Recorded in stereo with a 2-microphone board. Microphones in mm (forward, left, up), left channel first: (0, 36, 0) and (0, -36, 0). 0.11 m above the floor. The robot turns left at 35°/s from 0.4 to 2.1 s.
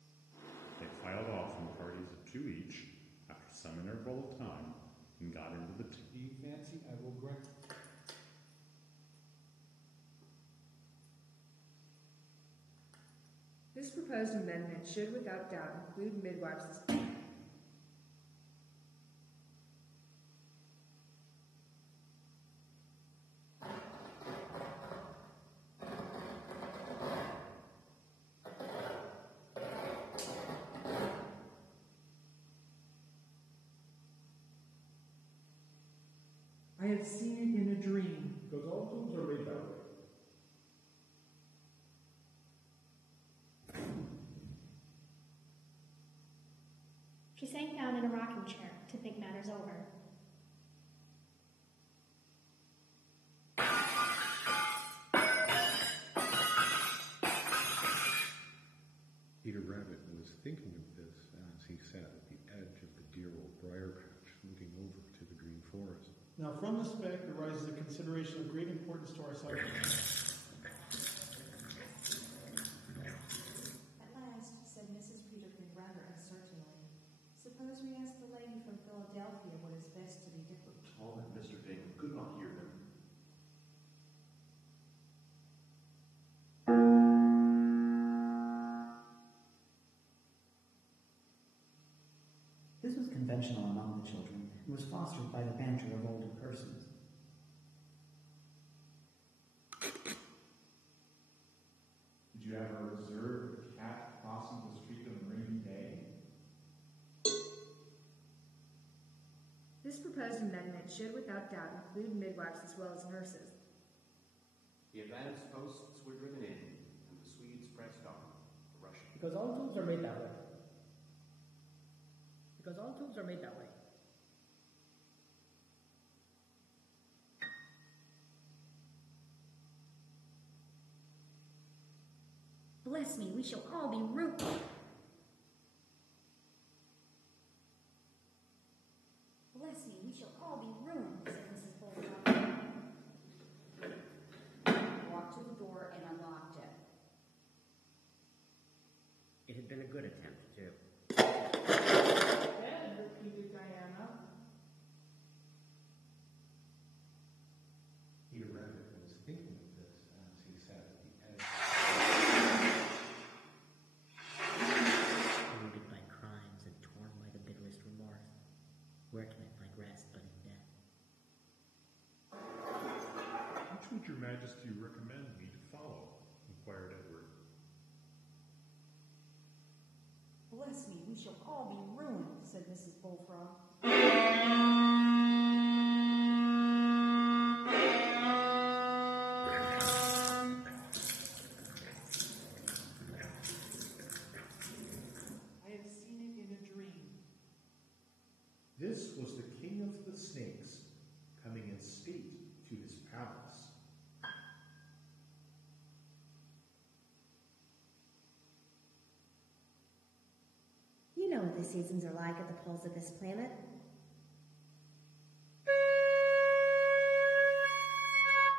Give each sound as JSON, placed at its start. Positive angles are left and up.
{"t": 0.8, "sound": "a man speaking", "azimuth_deg": 140, "distance_m": 1.3}
{"t": 6.1, "sound": "a man speaking", "side_deg": -40, "distance_m": 2.0}
{"t": 7.4, "sound": "crushing", "side_deg": -70, "distance_m": 2.5}
{"t": 13.8, "sound": "a woman speaking", "side_deg": 20, "distance_m": 1.7}
{"t": 16.9, "sound": "a thud", "side_deg": -85, "distance_m": 2.5}
{"t": 23.6, "sound": "tearing paper", "side_deg": 65, "distance_m": 3.0}
{"t": 30.2, "sound": "a finger snap", "side_deg": -20, "distance_m": 4.0}
{"t": 36.8, "sound": "a woman speaking", "side_deg": 30, "distance_m": 1.4}
{"t": 38.4, "sound": "a man speaking", "side_deg": 45, "distance_m": 2.5}
{"t": 43.6, "sound": "a gunshot", "side_deg": -40, "distance_m": 1.0}
{"t": 47.4, "sound": "a woman speaking", "side_deg": 5, "distance_m": 2.5}
{"t": 53.6, "sound": "breaking glass", "side_deg": 30, "distance_m": 1.1}
{"t": 59.4, "sound": "a man speaking", "side_deg": 25, "distance_m": 1.2}
{"t": 66.4, "sound": "a man speaking", "side_deg": 5, "distance_m": 3.5}
{"t": 69.5, "sound": "a running tap", "side_deg": 25, "distance_m": 1.0}
{"t": 74.0, "sound": "a woman speaking", "side_deg": -40, "distance_m": 3.5}
{"t": 80.7, "sound": "a man speaking", "side_deg": 10, "distance_m": 7.0}
{"t": 86.7, "sound": "a piano", "side_deg": 5, "distance_m": 2.5}
{"t": 92.8, "sound": "a man speaking", "side_deg": 40, "distance_m": 2.5}
{"t": 99.7, "sound": "tape being pulled", "side_deg": -25, "distance_m": 0.7}
{"t": 102.3, "sound": "a man speaking", "side_deg": -10, "distance_m": 4.0}
{"t": 107.2, "sound": "a cowbell", "side_deg": 15, "distance_m": 1.3}
{"t": 109.8, "sound": "a woman speaking", "side_deg": 15, "distance_m": 1.3}
{"t": 114.9, "sound": "a man speaking", "side_deg": -20, "distance_m": 4.0}
{"t": 119.2, "sound": "a man speaking", "side_deg": -50, "distance_m": 2.0}
{"t": 122.6, "sound": "a man speaking", "side_deg": -25, "distance_m": 1.2}
{"t": 127.4, "sound": "a piano", "side_deg": -40, "distance_m": 0.7}
{"t": 132.8, "sound": "a woman speaking", "side_deg": 15, "distance_m": 1.2}
{"t": 134.4, "sound": "a gunshot", "side_deg": -5, "distance_m": 1.2}
{"t": 139.5, "sound": "a woman speaking", "side_deg": -35, "distance_m": 2.0}
{"t": 141.3, "sound": "a drawer", "side_deg": -15, "distance_m": 4.0}
{"t": 144.9, "sound": "a woman speaking", "side_deg": 0, "distance_m": 5.0}
{"t": 149.5, "sound": "a man speaking", "side_deg": 35, "distance_m": 1.2}
{"t": 151.1, "sound": "dishes clattering", "side_deg": 5, "distance_m": 0.8}
{"t": 152.6, "sound": "a woman speaking", "side_deg": 55, "distance_m": 5.5}
{"t": 158.3, "sound": "a man speaking", "side_deg": -20, "distance_m": 4.0}
{"t": 161.4, "sound": "a sliding door", "side_deg": 0, "distance_m": 6.5}
{"t": 165.5, "sound": "a man speaking", "side_deg": -10, "distance_m": 1.1}
{"t": 172.3, "sound": "dishes clattering", "side_deg": -65, "distance_m": 3.0}
{"t": 173.7, "sound": "a man speaking", "side_deg": 30, "distance_m": 1.5}
{"t": 180.5, "sound": "a woman speaking", "side_deg": -35, "distance_m": 2.5}
{"t": 183.8, "sound": "a violin", "side_deg": 35, "distance_m": 3.0}
{"t": 187.7, "sound": "a violin", "side_deg": -50, "distance_m": 2.5}
{"t": 189.4, "sound": "a running tap", "side_deg": -35, "distance_m": 1.2}
{"t": 195.6, "sound": "a woman speaking", "side_deg": 10, "distance_m": 2.5}
{"t": 198.8, "sound": "a man speaking", "side_deg": 35, "distance_m": 1.9}
{"t": 204.2, "sound": "a piano", "side_deg": 40, "distance_m": 1.6}
{"t": 211.2, "sound": "a woman speaking", "side_deg": -35, "distance_m": 1.5}
{"t": 215.7, "sound": "a flute", "side_deg": -30, "distance_m": 0.5}